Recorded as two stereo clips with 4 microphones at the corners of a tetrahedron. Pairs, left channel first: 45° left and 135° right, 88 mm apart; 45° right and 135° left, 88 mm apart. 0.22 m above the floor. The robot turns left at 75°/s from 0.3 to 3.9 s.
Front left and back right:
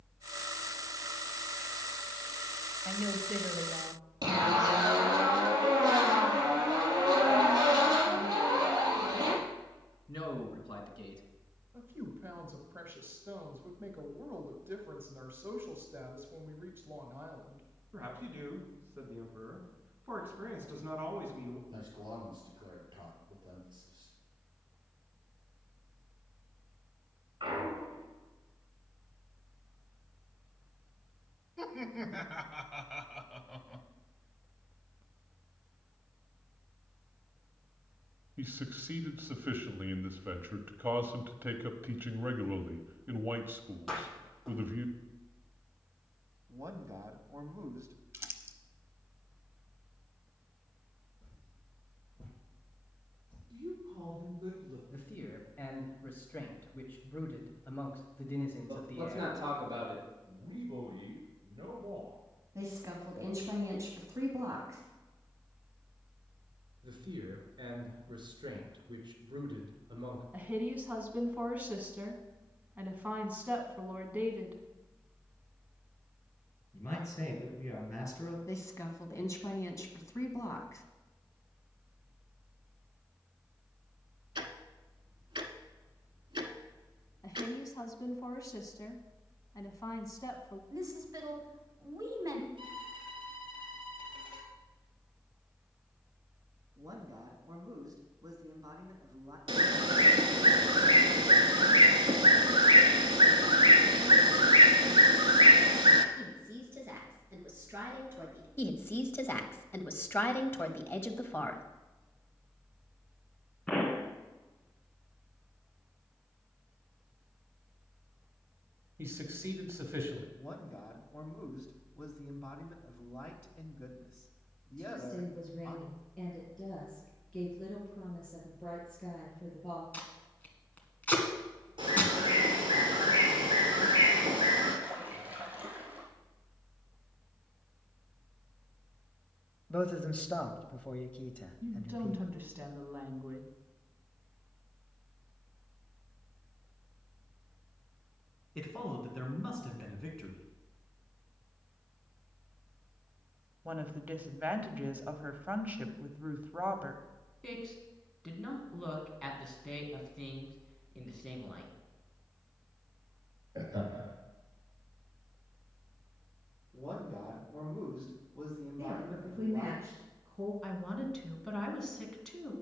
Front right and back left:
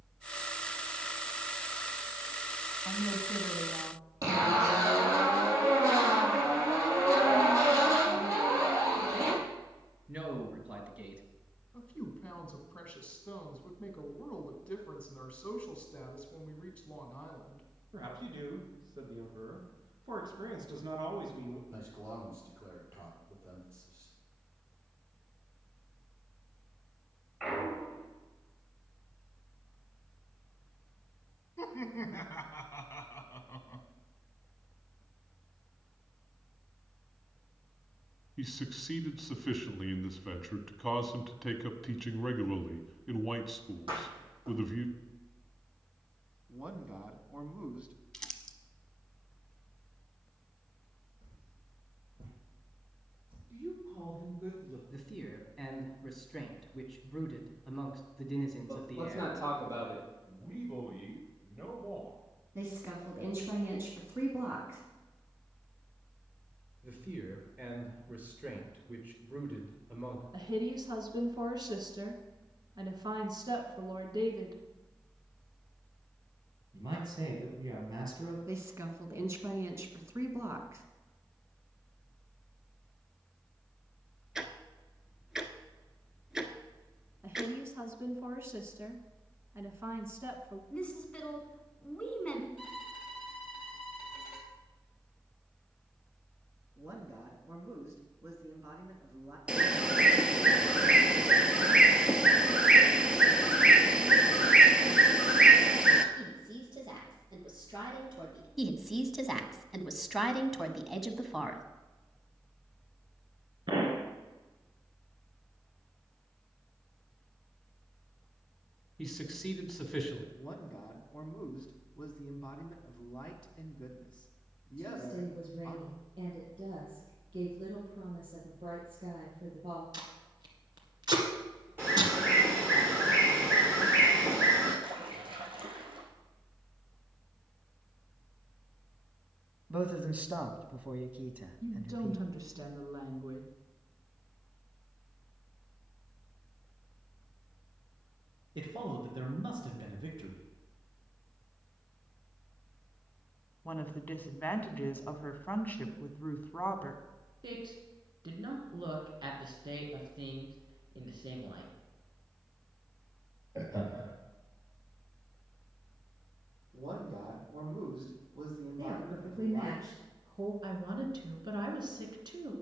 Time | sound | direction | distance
2.9 | a woman speaking | 60° right | 1.0 m
4.2 | a zipper | 175° right | 4.5 m
10.1 | a man speaking | 60° left | 2.5 m
11.7 | a woman speaking | 105° right | 1.4 m
17.9 | a man speaking | 160° left | 3 m
21.7 | a man speaking | 165° right | 6.5 m
27.4 | a clunk | 140° right | 2.5 m
31.6 | laughter | 45° right | 1.1 m
38.4 | a man speaking | 130° right | 1.0 m
43.9 | a door slam | 135° left | 6.5 m
46.5 | a man speaking | 155° right | 1.2 m
48.1 | crumpling | 120° right | 1.0 m
51.2 | a whoosh | 115° left | 4 m
53.5 | a woman speaking | 160° right | 3 m
54.9 | a man speaking | 45° left | 1.6 m
58.7 | a man speaking | straight behind | 4.5 m
60.3 | a man speaking | 150° right | 4 m
62.5 | a woman speaking | 170° right | 2 m
66.8 | a man speaking | 155° right | 3 m
70.3 | a woman speaking | 155° left | 2 m
76.7 | a man speaking | 95° left | 4.5 m
78.5 | a woman speaking | 85° left | 1.9 m
84.3 | ticking | 140° right | 1.1 m
87.2 | a woman speaking | 80° left | 1.7 m
90.7 | a woman speaking | 115° right | 1.4 m
92.6 | a violin | 145° right | 3 m
96.8 | a man speaking | 170° right | 2.0 m
99.5 | a bird | 145° right | 0.9 m
106.2 | a woman speaking | 160° left | 4.5 m
108.6 | a woman speaking | 50° left | 1.1 m
113.7 | a pop | 120° left | 2.0 m
119.0 | a man speaking | 130° right | 1.6 m
120.3 | a man speaking | 20° left | 1.4 m
124.8 | a woman speaking | 130° left | 5.5 m
129.9 | tape being pulled | 115° left | 1.9 m
131.8 | a bird | 160° right | 4 m
134.8 | a splash | 155° left | 2 m
139.7 | a man speaking | 90° left | 1.1 m
141.6 | a woman speaking | 160° left | 1.7 m
148.6 | a man speaking | 125° left | 2.5 m
153.7 | a woman speaking | 85° right | 1.0 m
157.4 | a man speaking | 125° left | 2.5 m
163.6 | laughter | 175° right | 3.5 m
166.7 | a man speaking | 120° left | 6 m
168.8 | a woman speaking | 170° left | 2.5 m
170.6 | a woman speaking | 130° left | 2.5 m